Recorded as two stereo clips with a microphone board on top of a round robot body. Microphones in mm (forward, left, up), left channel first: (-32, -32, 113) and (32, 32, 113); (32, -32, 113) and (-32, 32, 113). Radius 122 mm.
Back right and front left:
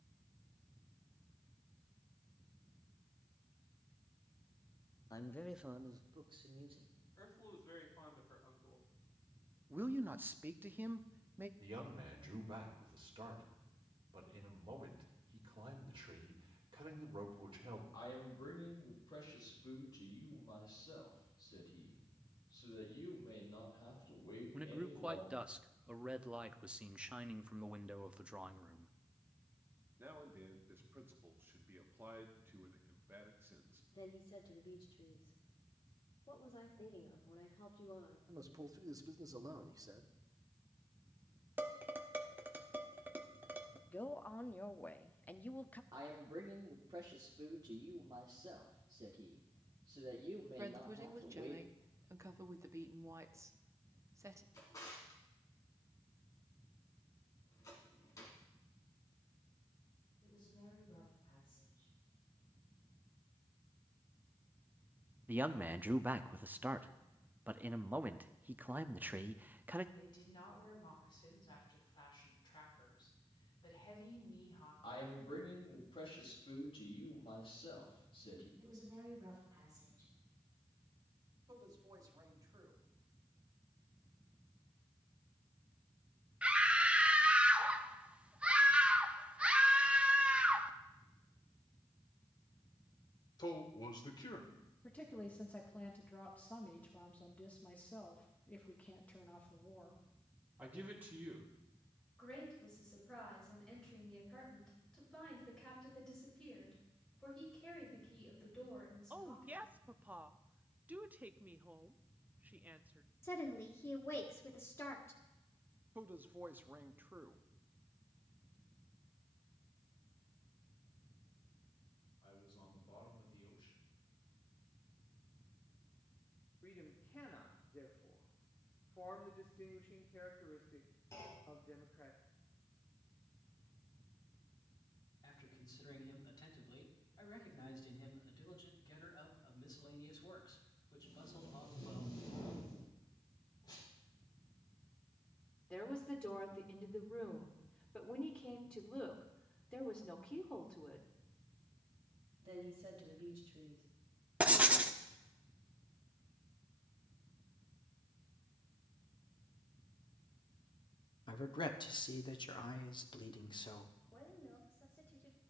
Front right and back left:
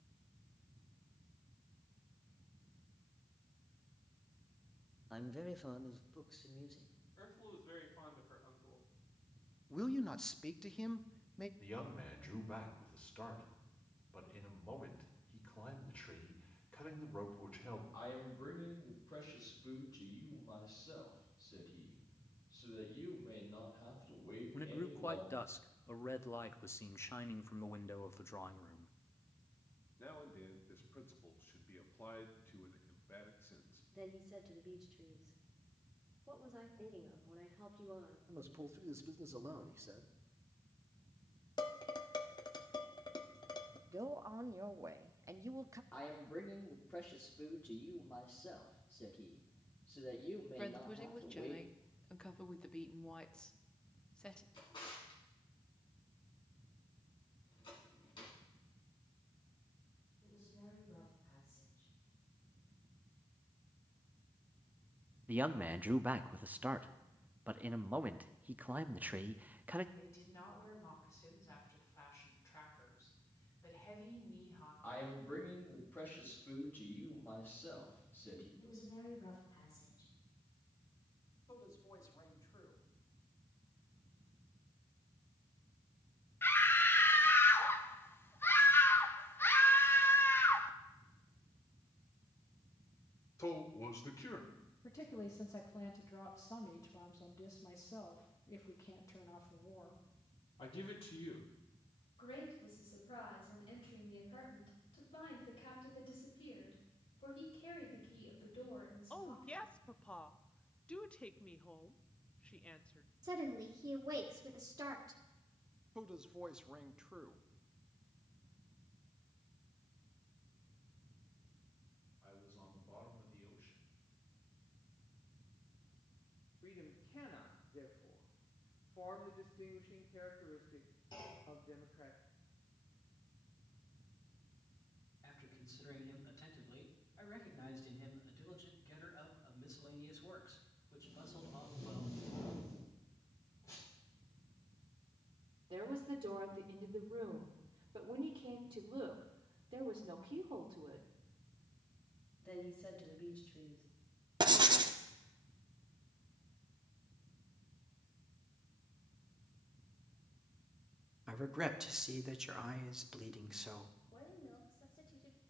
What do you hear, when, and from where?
5.1 s a man speaking: 140° right, 0.9 m; by 6.9 s 40° left, 2 m
7.2 s a man speaking: 90° right, 3 m
9.7 s a man speaking: 30° left, 0.8 m
11.6 s a man speaking: 30° left, 2.5 m
17.9 s a man speaking: 90° right, 6 m
24.5 s a man speaking: 20° right, 0.8 m
30.0 s a man speaking: straight ahead, 1.4 m
33.9 s a woman speaking: 140° right, 1.7 m
38.3 s a man speaking: 80° left, 1.3 m
41.6 s dishes clattering: 20° right, 1.0 m
43.9 s a man speaking: 165° left, 0.8 m
45.9 s a man speaking: 20° left, 1.5 m
50.6 s a woman speaking: 30° left, 1.1 m
54.5 s a drawer: 80° right, 2.5 m
60.2 s a woman speaking: 100° right, 5.5 m
65.3 s a man speaking: 85° left, 0.7 m
70.0 s a woman speaking: 100° right, 5.5 m
74.8 s a man speaking: 115° right, 6.5 m
78.6 s a woman speaking: 10° right, 5 m
81.5 s a woman speaking: straight ahead, 4 m
86.4 s a scream: 15° right, 0.9 m
93.4 s a man speaking: 100° right, 2 m
94.8 s a woman speaking: 70° right, 1.6 m
100.6 s a man speaking: 25° right, 4 m
102.2 s a woman speaking: 55° right, 7.5 m
109.1 s a woman speaking: 10° left, 0.7 m
113.2 s a woman speaking: 170° left, 1.6 m
116.0 s a woman speaking: 65° left, 0.9 m
122.2 s a man speaking: 110° right, 4.5 m
126.6 s a man speaking: 75° right, 1.3 m
131.1 s a clunk: 80° right, 4 m
135.2 s a man speaking: 95° right, 4 m
141.0 s tape being pulled: 95° right, 4.5 m
145.7 s a woman speaking: 145° left, 1.6 m
152.4 s a woman speaking: 25° left, 2.5 m
154.4 s writing: 115° left, 0.8 m
161.3 s a man speaking: 140° right, 1.2 m
164.1 s a woman speaking: 70° right, 2 m